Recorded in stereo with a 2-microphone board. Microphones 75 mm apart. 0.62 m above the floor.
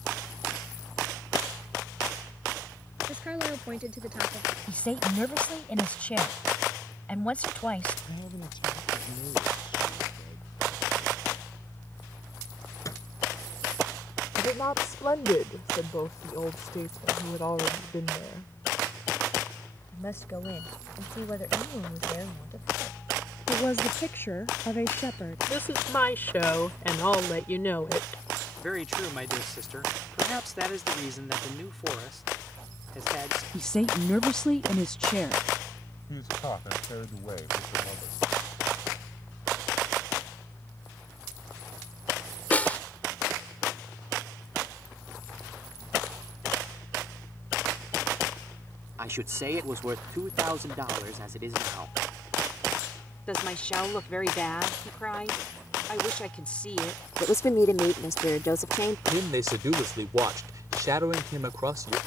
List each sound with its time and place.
3.1 s a woman speaking: 15° right (ahead or behind)
4.7 s a woman speaking: 20° left (ahead or behind)
8.1 s a man speaking: 85° left
12.8 s a microwave: 45° left (ahead or behind)
14.4 s a woman speaking: 50° left (ahead or behind)
19.9 s a woman speaking: 35° left (ahead or behind)
23.5 s a woman speaking: 30° left (ahead or behind)
25.5 s a woman speaking: 30° left (ahead or behind)
28.6 s a man speaking: centre (ahead or behind)
33.5 s a woman speaking: 10° left (ahead or behind)
36.1 s a man speaking: 60° left (ahead or behind)
42.5 s a snare drum: 20° left (ahead or behind)
49.0 s a man speaking: 35° right (ahead or behind)
53.3 s a woman speaking: 15° left (ahead or behind)
57.2 s a woman speaking: 40° left (ahead or behind)
59.1 s a man speaking: 45° right (ahead or behind)